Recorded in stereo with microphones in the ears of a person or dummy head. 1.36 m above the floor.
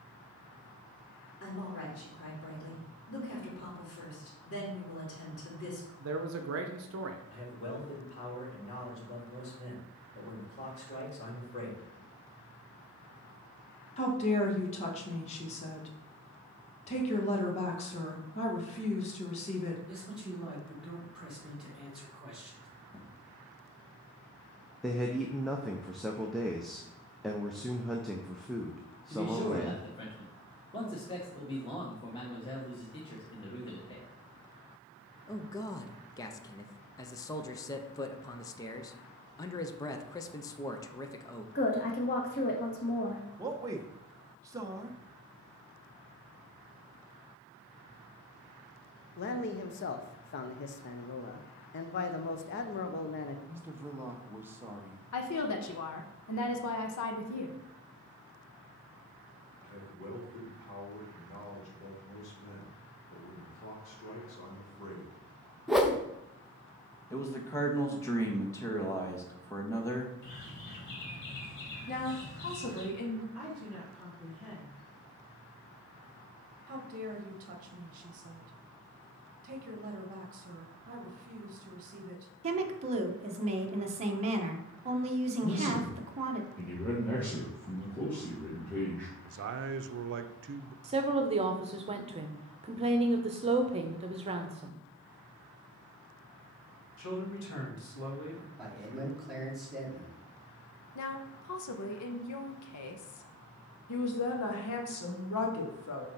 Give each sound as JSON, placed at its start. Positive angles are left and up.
{"t": 1.4, "sound": "a woman speaking", "side_deg": 80, "distance_m": 2.5}
{"t": 6.0, "sound": "a man speaking", "side_deg": -75, "distance_m": 0.7}
{"t": 7.3, "sound": "a man speaking", "side_deg": 35, "distance_m": 3.0}
{"t": 14.0, "sound": "a woman speaking", "side_deg": 35, "distance_m": 1.6}
{"t": 19.9, "sound": "a man speaking", "side_deg": -5, "distance_m": 3.5}
{"t": 22.9, "sound": "an explosion", "side_deg": 25, "distance_m": 1.6}
{"t": 24.8, "sound": "a man speaking", "side_deg": 0, "distance_m": 0.5}
{"t": 29.1, "sound": "a man speaking", "side_deg": 20, "distance_m": 1.2}
{"t": 35.3, "sound": "a man speaking", "side_deg": 15, "distance_m": 0.6}
{"t": 41.5, "sound": "a woman speaking", "side_deg": 45, "distance_m": 1.3}
{"t": 43.4, "sound": "a man speaking", "side_deg": -20, "distance_m": 0.8}
{"t": 49.2, "sound": "a man speaking", "side_deg": 50, "distance_m": 0.7}
{"t": 53.5, "sound": "a man speaking", "side_deg": -10, "distance_m": 0.9}
{"t": 55.1, "sound": "a woman speaking", "side_deg": 80, "distance_m": 0.9}
{"t": 59.6, "sound": "a man speaking", "side_deg": 35, "distance_m": 3.0}
{"t": 65.7, "sound": "a whoosh", "side_deg": 0, "distance_m": 0.6}
{"t": 67.1, "sound": "a man speaking", "side_deg": 15, "distance_m": 1.1}
{"t": 70.2, "sound": "a bird", "side_deg": 55, "distance_m": 1.8}
{"t": 71.9, "sound": "a woman speaking", "side_deg": 50, "distance_m": 1.6}
{"t": 73.3, "sound": "a woman speaking", "side_deg": 5, "distance_m": 3.0}
{"t": 76.7, "sound": "a woman speaking", "side_deg": -45, "distance_m": 1.4}
{"t": 82.4, "sound": "a woman speaking", "side_deg": -35, "distance_m": 1.0}
{"t": 85.4, "sound": "a man speaking", "side_deg": 5, "distance_m": 1.5}
{"t": 89.2, "sound": "a man speaking", "side_deg": -60, "distance_m": 0.6}
{"t": 90.8, "sound": "a woman speaking", "side_deg": -20, "distance_m": 0.7}
{"t": 97.0, "sound": "a man speaking", "side_deg": 85, "distance_m": 2.0}
{"t": 98.6, "sound": "a man speaking", "side_deg": -5, "distance_m": 3.0}
{"t": 101.0, "sound": "a woman speaking", "side_deg": 85, "distance_m": 0.9}
{"t": 103.9, "sound": "a woman speaking", "side_deg": 75, "distance_m": 1.5}